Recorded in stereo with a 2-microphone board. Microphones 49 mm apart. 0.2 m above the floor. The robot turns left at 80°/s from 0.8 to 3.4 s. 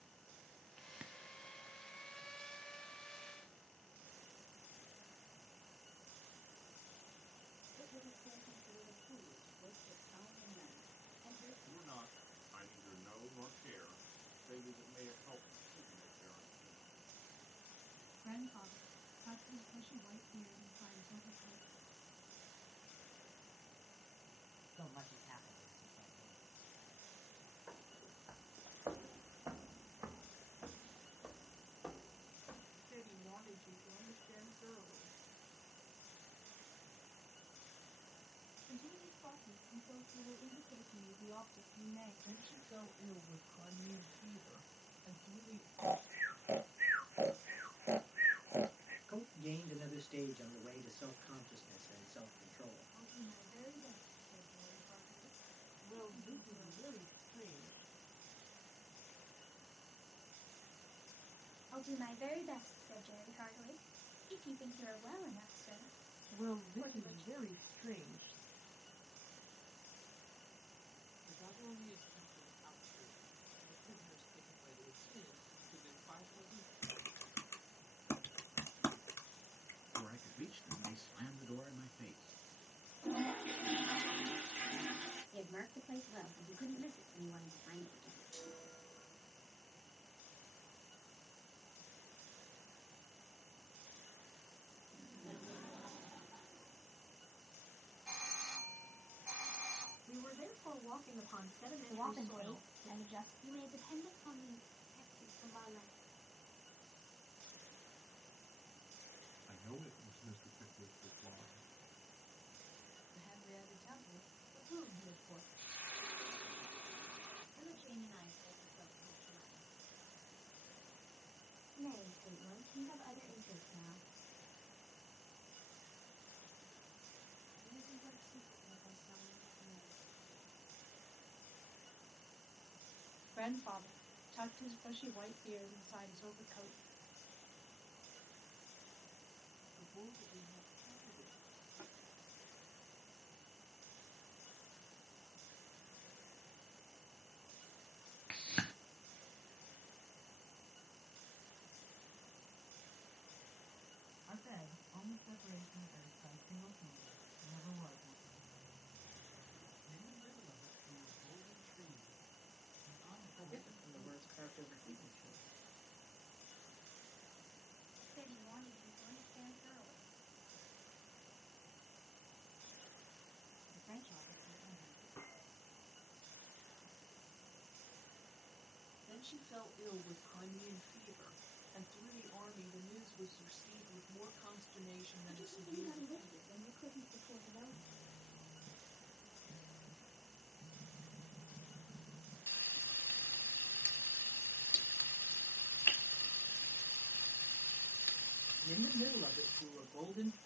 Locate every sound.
0.8 s a whoosh: 10° right (ahead or behind), 0.5 m; by 1.1 s 35° right (ahead or behind), 0.5 m
7.8 s a woman speaking: 30° right (ahead or behind), 1.5 m
11.7 s a man speaking: 20° right (ahead or behind), 1.7 m
18.2 s a woman speaking: centre (ahead or behind), 2.5 m
24.8 s a man speaking: 35° left (ahead or behind), 1.2 m
27.7 s footsteps: 35° right (ahead or behind), 1.6 m; by 32.6 s centre (ahead or behind), 2.5 m
32.7 s a woman speaking: 25° right (ahead or behind), 3 m
38.7 s a woman speaking: 20° left (ahead or behind), 1.8 m
42.2 s a woman speaking: 5° right (ahead or behind), 3 m
45.8 s snoring: 50° right (ahead or behind), 0.6 m
49.1 s a man speaking: 10° right (ahead or behind), 1.8 m
52.9 s a woman speaking: 25° left (ahead or behind), 1.6 m
55.8 s a woman speaking: 35° left (ahead or behind), 1.3 m
61.7 s a woman speaking: 5° left (ahead or behind), 1.2 m
66.3 s a woman speaking: 35° right (ahead or behind), 1.1 m
71.3 s a woman speaking: 5° left (ahead or behind), 1.6 m
76.8 s typing on a keyboard: 65° left (ahead or behind), 0.8 m
79.9 s a man speaking: centre (ahead or behind), 3 m
83.0 s a toilet flushing: 15° right (ahead or behind), 3 m
85.3 s a woman speaking: 15° right (ahead or behind), 1.9 m
88.3 s a chime: 10° left (ahead or behind), 0.9 m
94.9 s laughter: centre (ahead or behind), 1.2 m
98.1 s a doorbell: 15° right (ahead or behind), 1.6 m
100.1 s a woman speaking: 20° left (ahead or behind), 1.6 m
101.9 s a woman speaking: 30° right (ahead or behind), 1.0 m
103.4 s a woman speaking: 10° left (ahead or behind), 2 m
109.5 s a man speaking: 15° left (ahead or behind), 2.0 m
113.2 s a woman speaking: 15° left (ahead or behind), 1.4 m
115.6 s frying: 30° right (ahead or behind), 1.4 m
117.5 s a woman speaking: 25° right (ahead or behind), 2.5 m
121.8 s a woman speaking: 40° right (ahead or behind), 1.5 m
127.6 s a woman speaking: 5° left (ahead or behind), 2 m
133.4 s a woman speaking: 15° left (ahead or behind), 1.0 m
139.8 s a woman speaking: 45° right (ahead or behind), 1.7 m
141.8 s tapping: 40° right (ahead or behind), 1.7 m
148.3 s a whoosh: 20° left (ahead or behind), 0.7 m
154.3 s a woman speaking: 45° right (ahead or behind), 1.6 m
158.2 s footsteps: 10° left (ahead or behind), 2 m; by 159.7 s 5° left (ahead or behind), 0.8 m
159.8 s a woman speaking: centre (ahead or behind), 2.5 m
163.4 s a man speaking: 20° right (ahead or behind), 2 m
168.0 s a woman speaking: 15° left (ahead or behind), 1.0 m
173.7 s a woman speaking: 40° right (ahead or behind), 1.8 m
175.2 s a gunshot: 50° left (ahead or behind), 0.8 m
179.1 s a woman speaking: centre (ahead or behind), 1.3 m
185.3 s a woman speaking: 20° right (ahead or behind), 2.5 m
187.5 s a phone buzzing: centre (ahead or behind), 1.6 m
192.5 s frying: 50° left (ahead or behind), 1.0 m
198.6 s a woman speaking: 20° right (ahead or behind), 2.5 m